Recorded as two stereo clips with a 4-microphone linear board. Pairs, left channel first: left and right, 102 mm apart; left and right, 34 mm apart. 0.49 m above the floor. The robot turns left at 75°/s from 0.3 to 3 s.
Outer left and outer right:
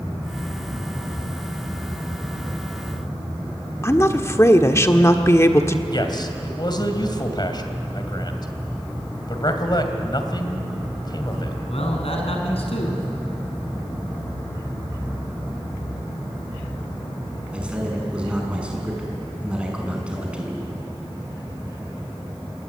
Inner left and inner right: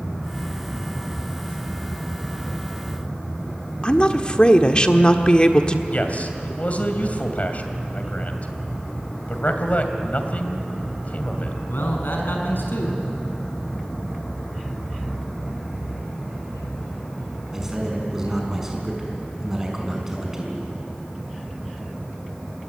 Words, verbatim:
I'm not afraid I shall not be able to... Yes, it was a youthful passion, I grant. But recollect, nothing came of it. Well, that happens too. I said it was not my secret, and that I could not tell it to you.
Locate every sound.
3.8 s a woman speaking: 30° left (ahead or behind), 1.4 m
5.9 s a man speaking: 45° left (ahead or behind), 2.5 m
11.7 s a man speaking: 75° left (ahead or behind), 5 m
17.5 s a man speaking: 10° right (ahead or behind), 5 m